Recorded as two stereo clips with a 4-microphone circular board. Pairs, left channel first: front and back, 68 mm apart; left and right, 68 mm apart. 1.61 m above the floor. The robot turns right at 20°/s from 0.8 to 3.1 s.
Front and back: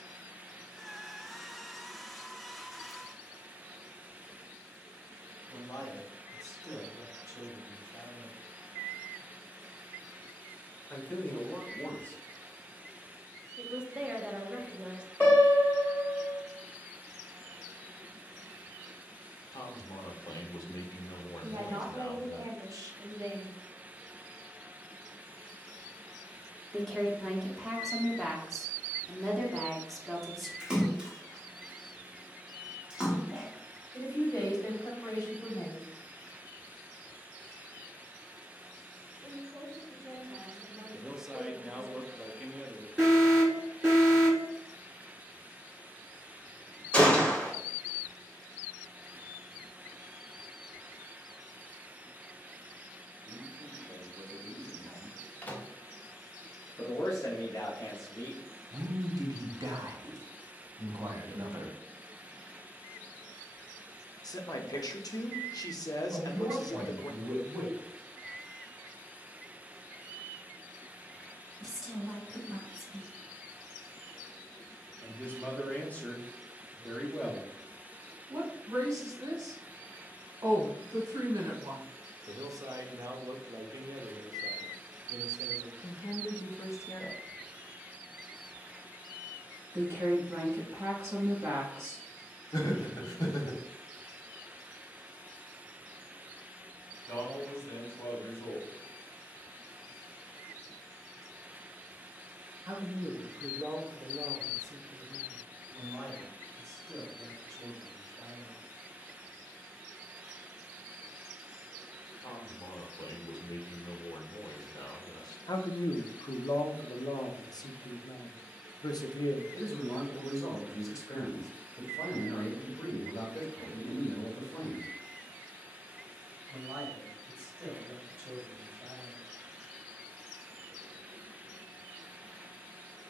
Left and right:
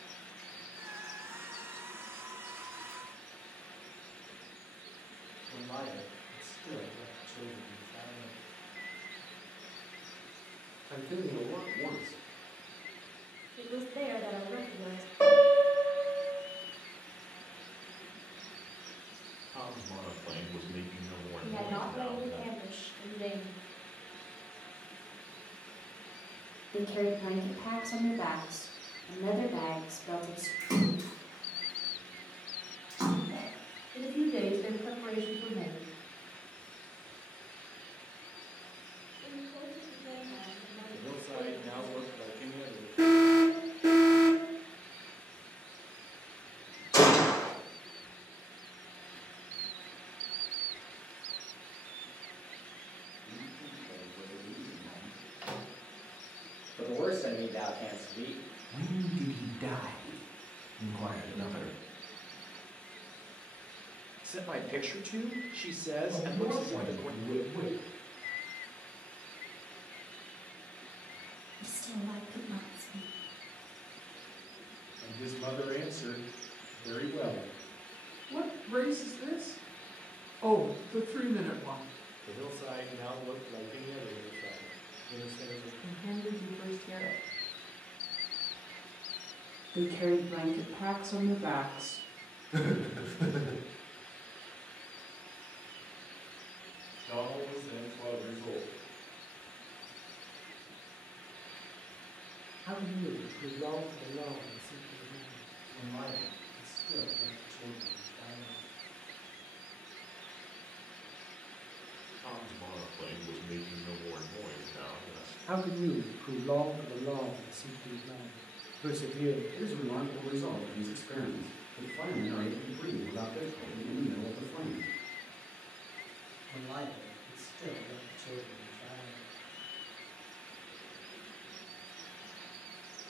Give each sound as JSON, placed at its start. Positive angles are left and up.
{"t": 5.5, "sound": "a man speaking", "azimuth_deg": 30, "distance_m": 1.3}
{"t": 10.9, "sound": "a man speaking", "azimuth_deg": -65, "distance_m": 1.1}
{"t": 13.6, "sound": "a woman speaking", "azimuth_deg": -110, "distance_m": 0.7}
{"t": 15.2, "sound": "a piano", "azimuth_deg": 60, "distance_m": 1.6}
{"t": 19.5, "sound": "a man speaking", "azimuth_deg": -20, "distance_m": 0.8}
{"t": 21.4, "sound": "a woman speaking", "azimuth_deg": 160, "distance_m": 0.7}
{"t": 26.7, "sound": "a woman speaking", "azimuth_deg": 90, "distance_m": 0.6}
{"t": 30.6, "sound": "a splash", "azimuth_deg": -100, "distance_m": 1.0}
{"t": 33.9, "sound": "a woman speaking", "azimuth_deg": 20, "distance_m": 1.2}
{"t": 39.2, "sound": "a woman speaking", "azimuth_deg": -145, "distance_m": 1.4}
{"t": 40.9, "sound": "a man speaking", "azimuth_deg": -105, "distance_m": 0.5}
{"t": 43.0, "sound": "an alarm", "azimuth_deg": -100, "distance_m": 2.0}
{"t": 46.9, "sound": "a gunshot", "azimuth_deg": 70, "distance_m": 1.1}
{"t": 53.2, "sound": "a man speaking", "azimuth_deg": -140, "distance_m": 1.0}
{"t": 55.4, "sound": "a microwave", "azimuth_deg": -40, "distance_m": 0.7}
{"t": 56.8, "sound": "a man speaking", "azimuth_deg": 45, "distance_m": 0.7}
{"t": 58.7, "sound": "a man speaking", "azimuth_deg": -155, "distance_m": 0.8}
{"t": 64.2, "sound": "a man speaking", "azimuth_deg": -20, "distance_m": 0.6}
{"t": 66.1, "sound": "a man speaking", "azimuth_deg": -125, "distance_m": 2.0}
{"t": 71.6, "sound": "a woman speaking", "azimuth_deg": -85, "distance_m": 2.0}
{"t": 75.0, "sound": "a man speaking", "azimuth_deg": 65, "distance_m": 0.8}
{"t": 78.3, "sound": "a woman speaking", "azimuth_deg": -150, "distance_m": 1.0}
{"t": 82.3, "sound": "a man speaking", "azimuth_deg": -150, "distance_m": 0.6}
{"t": 85.8, "sound": "a woman speaking", "azimuth_deg": 25, "distance_m": 0.6}
{"t": 89.7, "sound": "a woman speaking", "azimuth_deg": -135, "distance_m": 1.8}
{"t": 92.5, "sound": "laughter", "azimuth_deg": 0, "distance_m": 1.0}
{"t": 97.1, "sound": "a man speaking", "azimuth_deg": 45, "distance_m": 1.5}
{"t": 102.7, "sound": "a man speaking", "azimuth_deg": -140, "distance_m": 1.4}
{"t": 105.7, "sound": "a man speaking", "azimuth_deg": -80, "distance_m": 1.5}
{"t": 112.2, "sound": "a man speaking", "azimuth_deg": 5, "distance_m": 0.8}
{"t": 115.5, "sound": "a man speaking", "azimuth_deg": -10, "distance_m": 0.5}
{"t": 119.5, "sound": "a man speaking", "azimuth_deg": 35, "distance_m": 1.3}
{"t": 126.5, "sound": "a man speaking", "azimuth_deg": -115, "distance_m": 2.0}